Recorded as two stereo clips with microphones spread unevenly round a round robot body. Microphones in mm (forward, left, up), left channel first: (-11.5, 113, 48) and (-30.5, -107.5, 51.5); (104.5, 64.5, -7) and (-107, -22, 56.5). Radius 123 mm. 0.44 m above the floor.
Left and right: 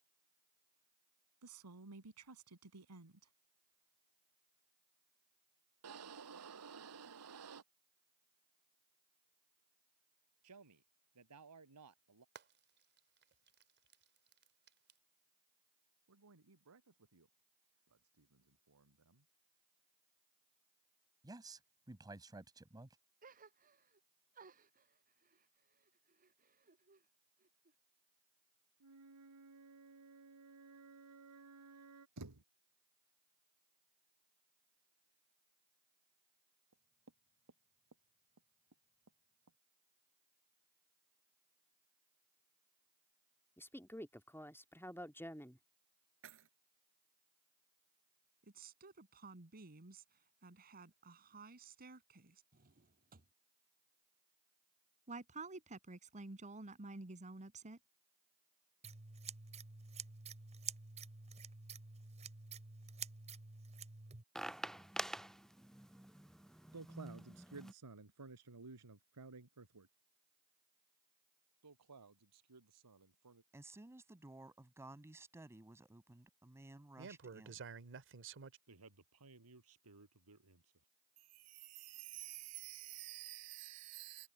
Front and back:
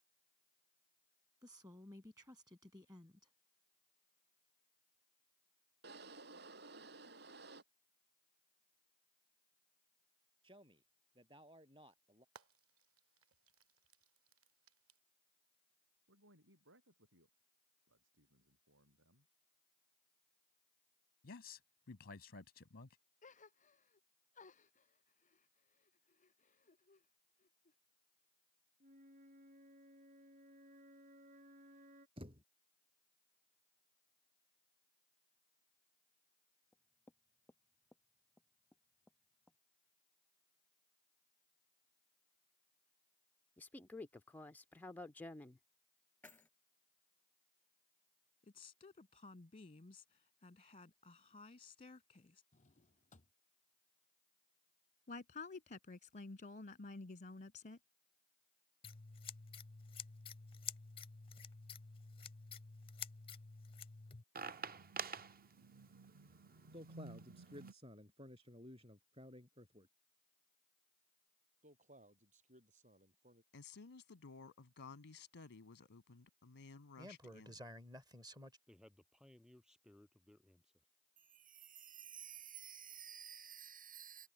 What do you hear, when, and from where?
1.4 s a woman speaking: 80° right
5.8 s a drawer: 110° right
10.4 s a man speaking: 85° right
12.3 s frying: 125° right
16.1 s a man speaking: 115° right
21.2 s a man speaking: 20° right
23.2 s a gasp: 40° right
28.8 s a flute: 100° right
32.2 s a thud: 90° right
36.7 s knocking: 60° right
43.6 s a woman speaking: 25° left
46.2 s keys jangling: 60° right
48.4 s a woman speaking: 45° right
52.5 s a drawer: 40° right
55.1 s a woman speaking: 35° right
58.8 s scissors: 35° right
64.3 s a squeak: 170° left
66.7 s a man speaking: 90° right
71.6 s a man speaking: 95° right
73.5 s a woman speaking: 15° right
77.0 s a man speaking: 75° right
78.7 s a man speaking: 70° right
81.2 s a chime: 100° right